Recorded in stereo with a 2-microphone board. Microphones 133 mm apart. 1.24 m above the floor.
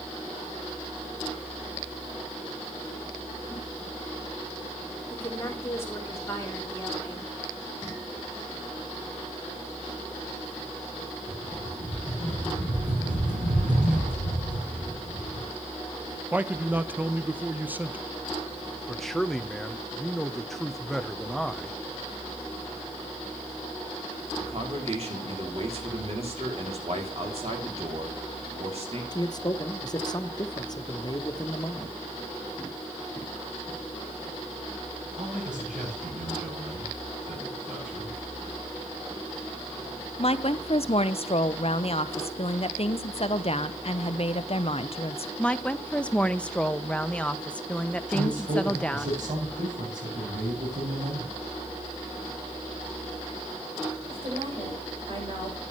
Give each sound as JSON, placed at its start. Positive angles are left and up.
{"t": 5.1, "sound": "a woman speaking", "side_deg": 20, "distance_m": 3.5}
{"t": 11.3, "sound": "a rattle", "side_deg": -85, "distance_m": 5.0}
{"t": 16.3, "sound": "a man speaking", "side_deg": -15, "distance_m": 0.6}
{"t": 18.9, "sound": "a man speaking", "side_deg": 0, "distance_m": 0.9}
{"t": 24.4, "sound": "a man speaking", "side_deg": -50, "distance_m": 3.0}
{"t": 29.1, "sound": "a man speaking", "side_deg": 30, "distance_m": 0.9}
{"t": 35.2, "sound": "a man speaking", "side_deg": -80, "distance_m": 9.0}
{"t": 40.2, "sound": "a woman speaking", "side_deg": 45, "distance_m": 0.7}
{"t": 45.4, "sound": "a woman speaking", "side_deg": 10, "distance_m": 0.6}
{"t": 48.1, "sound": "a man speaking", "side_deg": -75, "distance_m": 7.0}
{"t": 54.1, "sound": "a woman speaking", "side_deg": -45, "distance_m": 6.0}